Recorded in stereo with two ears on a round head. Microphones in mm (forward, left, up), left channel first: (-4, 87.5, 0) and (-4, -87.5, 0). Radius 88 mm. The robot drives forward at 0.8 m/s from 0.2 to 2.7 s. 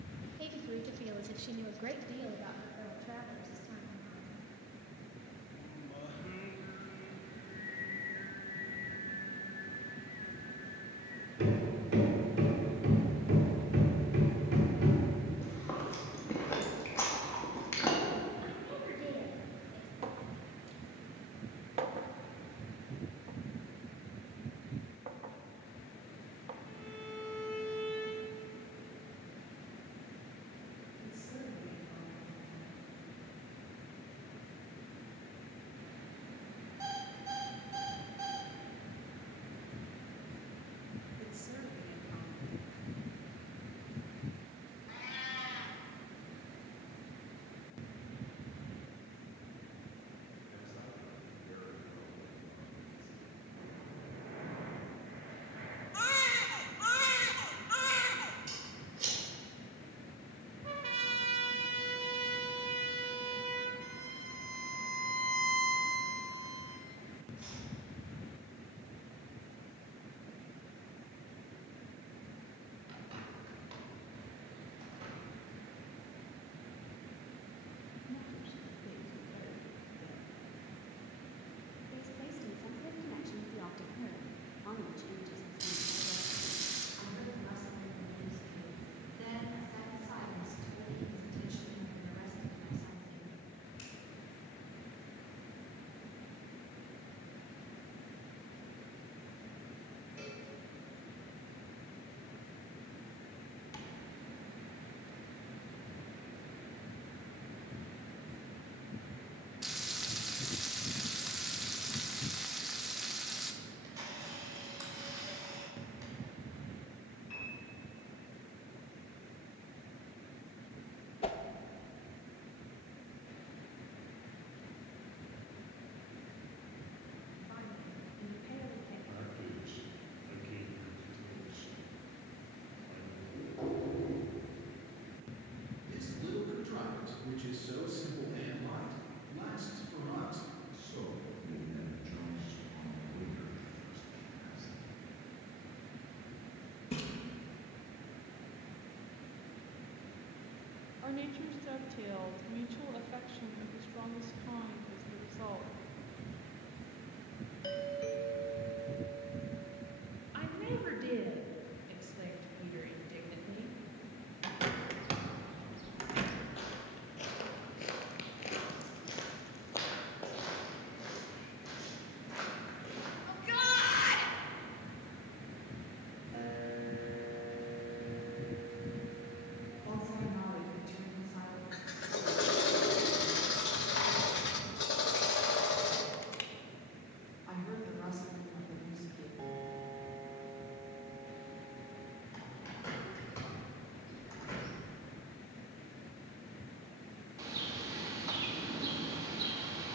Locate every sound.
0.4 s a woman speaking: 25° right (ahead or behind), 1.0 m; by 4.4 s 20° right (ahead or behind), 1.2 m
5.5 s singing: 35° left (ahead or behind), 0.7 m
11.4 s hammering: 55° right (ahead or behind), 2 m
15.4 s chewing: 15° left (ahead or behind), 1.9 m
18.4 s a woman speaking: 25° right (ahead or behind), 1.8 m
20.0 s a clink: 35° right (ahead or behind), 0.6 m
26.7 s a violin: 5° left (ahead or behind), 1.9 m
31.0 s a woman speaking: 20° left (ahead or behind), 3.5 m
36.8 s an alarm clock: 20° right (ahead or behind), 0.9 m
41.2 s a woman speaking: 70° right (ahead or behind), 1.2 m
44.9 s a cat meowing: 60° left (ahead or behind), 1.3 m
50.5 s a man speaking: 50° left (ahead or behind), 2.5 m
53.5 s breathing: 55° right (ahead or behind), 3 m
55.9 s a baby crying: 15° left (ahead or behind), 0.7 m
58.5 s scissors: 40° right (ahead or behind), 3.5 m
60.6 s a trumpet: 30° right (ahead or behind), 0.9 m
63.8 s a violin: 45° right (ahead or behind), 4.5 m
67.4 s chopping: 5° right (ahead or behind), 3 m
72.9 s a bird: 30° right (ahead or behind), 2.0 m
78.1 s a woman speaking: 35° left (ahead or behind), 1.3 m
81.9 s a woman speaking: 20° left (ahead or behind), 1.2 m
85.6 s frying: 40° right (ahead or behind), 1.7 m
87.0 s a woman speaking: 85° right, 3.5 m
93.8 s a finger snap: 80° left, 4.5 m
100.2 s a cowbell: 15° right (ahead or behind), 4.5 m
103.7 s tapping: 20° left (ahead or behind), 1.2 m
109.6 s frying: centre (ahead or behind), 0.8 m
113.6 s a camera shutter: 20° right (ahead or behind), 2 m
117.3 s a piano: 80° left, 3.5 m
121.2 s a whoosh: 30° left (ahead or behind), 0.6 m
127.3 s a woman speaking: 50° left (ahead or behind), 1.3 m
129.1 s a man speaking: 45° right (ahead or behind), 2.5 m
133.3 s knocking: 5° right (ahead or behind), 4 m
135.8 s a man speaking: 40° right (ahead or behind), 3 m
140.7 s a man speaking: 55° right (ahead or behind), 4 m
146.9 s a splash: 30° left (ahead or behind), 1.4 m
151.0 s a woman speaking: 30° right (ahead or behind), 0.6 m
157.6 s a doorbell: 20° left (ahead or behind), 0.8 m
160.3 s a woman speaking: 45° right (ahead or behind), 1.3 m
164.4 s a bird: 35° right (ahead or behind), 0.8 m
166.6 s footsteps: 35° left (ahead or behind), 2 m; by 173.2 s 5° right (ahead or behind), 5 m
173.3 s a shout: 50° left (ahead or behind), 1.3 m
176.3 s a piano: 45° right (ahead or behind), 0.9 m
179.8 s a woman speaking: 40° left (ahead or behind), 2.5 m
181.7 s a drill: 60° left (ahead or behind), 0.9 m
186.1 s crushing: 10° left (ahead or behind), 0.5 m
187.5 s a woman speaking: centre (ahead or behind), 3 m
189.4 s a piano: 20° right (ahead or behind), 0.6 m
192.3 s a bird: 15° left (ahead or behind), 4 m
197.4 s a bird: 15° right (ahead or behind), 1.1 m